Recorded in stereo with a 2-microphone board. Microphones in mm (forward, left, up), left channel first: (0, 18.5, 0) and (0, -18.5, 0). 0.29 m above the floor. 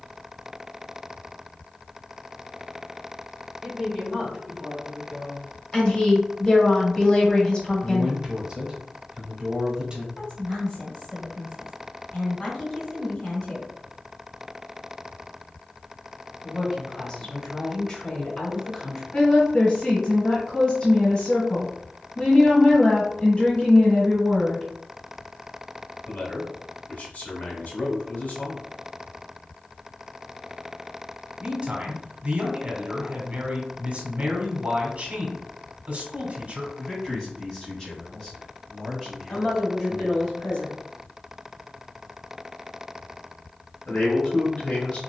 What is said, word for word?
And he thereon belaboring his He pumpkin. went towards it, and the door of the tent. "That's nonsense," said the princess. "And if I can kiss him, you can too." The working classes were driving trade out of the country. They left their seats and got close to me in a circle, leaning on my lap and drinking in every word. The letter, which Sir Magnus wrote, was as follows. Meantime, the young editor had married Miss Mary Y. Cheney, a schoolteacher. The victories of these two generals largely. A mother would have been always present. Unable to obtain a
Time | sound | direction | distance
3.6 | a woman speaking | 25° left (ahead or behind) | 1.6 m
5.7 | a woman speaking | 25° left (ahead or behind) | 1.2 m
7.8 | a man speaking | 20° right (ahead or behind) | 1.0 m
10.2 | a woman speaking | 35° left (ahead or behind) | 1.4 m
16.4 | a woman speaking | 20° left (ahead or behind) | 1.2 m
19.1 | a woman speaking | 30° left (ahead or behind) | 1.1 m
26.1 | a man speaking | 50° left (ahead or behind) | 1.4 m
31.4 | a man speaking | 40° right (ahead or behind) | 1.1 m
36.8 | a man speaking | 20° left (ahead or behind) | 1.9 m
39.3 | a woman speaking | 40° left (ahead or behind) | 1.3 m
43.9 | a man speaking | 35° left (ahead or behind) | 1.4 m